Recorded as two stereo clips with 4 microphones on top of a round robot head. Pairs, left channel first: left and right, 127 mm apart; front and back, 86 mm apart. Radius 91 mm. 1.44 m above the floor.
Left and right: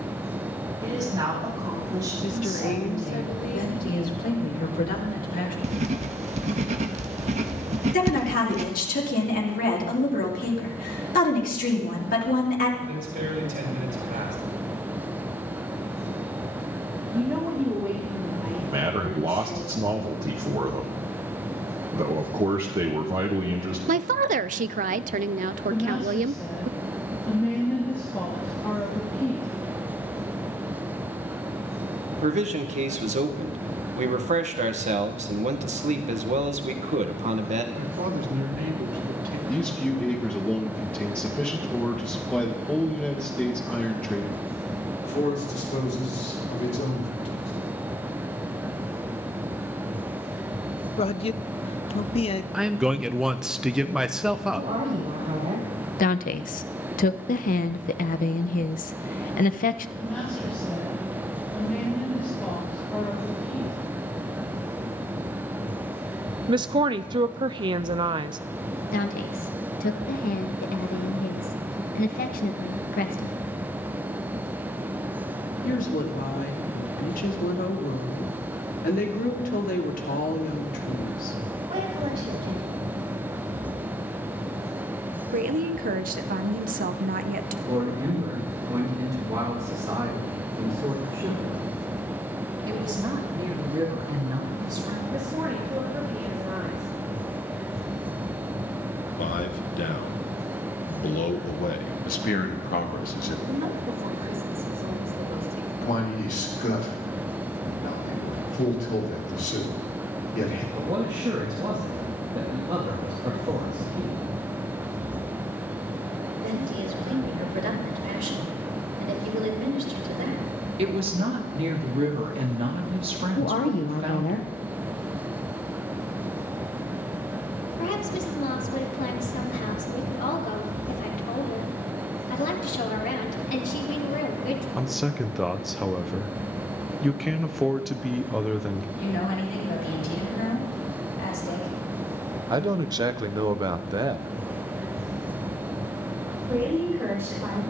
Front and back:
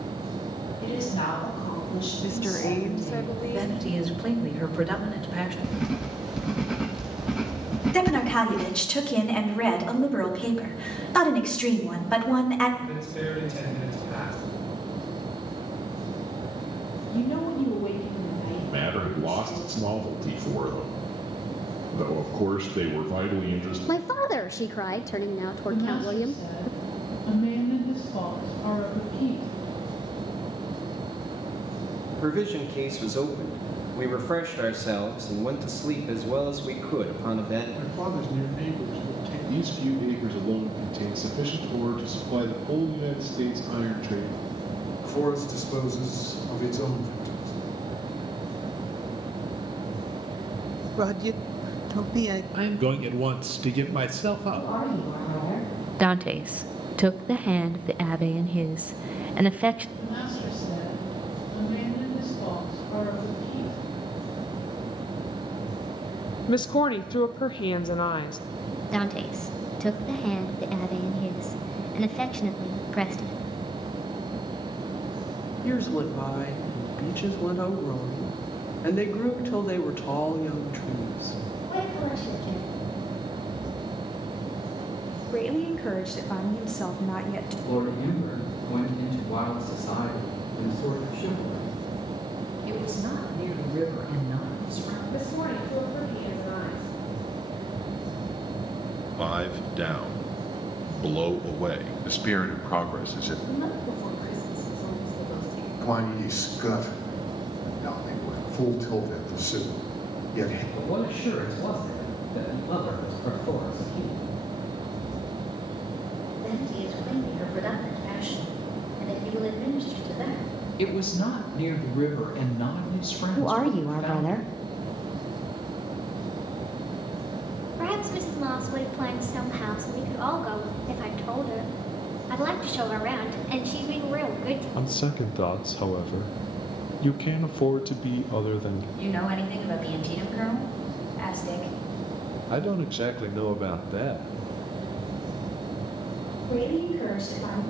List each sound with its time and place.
0.8 s a woman speaking: 25° right, 9 m
2.2 s a woman speaking: 60° left, 1.5 m
3.5 s a woman speaking: 95° left, 5 m
5.6 s writing: 95° right, 0.9 m
7.9 s a woman speaking: 75° left, 4 m
12.8 s a man speaking: 95° right, 9 m
17.1 s a woman speaking: 15° right, 3.5 m
18.6 s a man speaking: 145° right, 2 m
23.9 s a woman speaking: 65° right, 0.5 m
25.7 s a woman speaking: 15° left, 2 m
32.1 s a man speaking: 120° right, 1.8 m
37.8 s a woman speaking: 90° right, 3.5 m
39.5 s a man speaking: 170° left, 2 m
45.0 s a man speaking: 45° left, 6.5 m
51.0 s a man speaking: 135° left, 0.7 m
52.5 s a man speaking: 175° right, 0.7 m
54.5 s a woman speaking: 45° right, 9.5 m
56.0 s a woman speaking: 105° left, 0.9 m
60.0 s a woman speaking: 10° left, 6.5 m
66.5 s a woman speaking: 35° right, 0.6 m
68.9 s a woman speaking: 80° left, 1.7 m
75.6 s a woman speaking: 60° left, 3 m
81.7 s a woman speaking: 35° right, 8 m
85.3 s a woman speaking: 85° right, 1.2 m
87.6 s a man speaking: 25° right, 6.5 m
92.7 s a woman speaking: 145° right, 3 m
95.1 s a woman speaking: 20° right, 2.5 m
99.2 s a man speaking: 100° left, 1.3 m
102.0 s a man speaking: 65° left, 2.5 m
103.5 s a woman speaking: 40° right, 3 m
105.8 s a man speaking: 50° left, 4.5 m
110.8 s a man speaking: 25° right, 3 m
116.4 s a woman speaking: 105° right, 5.5 m
120.8 s a woman speaking: 35° right, 2.5 m
123.4 s a woman speaking: 85° left, 1.3 m
127.8 s a woman speaking: 110° left, 4.5 m
134.8 s a man speaking: straight ahead, 1.0 m
139.0 s a woman speaking: 70° left, 6.5 m
142.5 s a man speaking: 150° right, 1.0 m
146.5 s a woman speaking: 15° right, 8 m